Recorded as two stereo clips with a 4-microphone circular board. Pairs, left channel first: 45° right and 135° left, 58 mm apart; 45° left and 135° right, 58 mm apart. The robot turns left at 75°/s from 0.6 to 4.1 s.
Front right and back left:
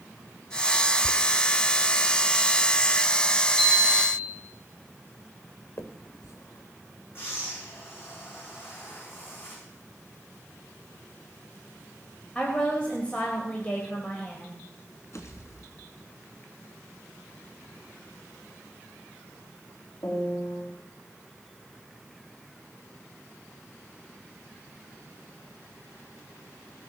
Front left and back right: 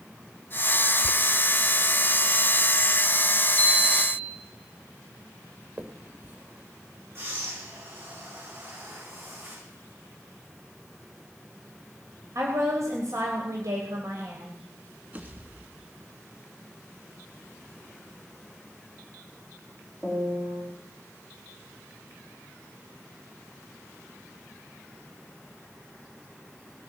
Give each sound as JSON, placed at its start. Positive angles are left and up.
{"t": 1.0, "sound": "tearing paper", "azimuth_deg": 10, "distance_m": 0.6}
{"t": 3.6, "sound": "a chime", "azimuth_deg": -110, "distance_m": 4.5}
{"t": 5.8, "sound": "a finger snap", "azimuth_deg": -75, "distance_m": 1.9}
{"t": 7.2, "sound": "breathing", "azimuth_deg": -90, "distance_m": 9.5}
{"t": 12.3, "sound": "a woman speaking", "azimuth_deg": -115, "distance_m": 3.5}
{"t": 15.1, "sound": "a pop", "azimuth_deg": -75, "distance_m": 2.5}
{"t": 20.0, "sound": "a piano", "azimuth_deg": -65, "distance_m": 5.5}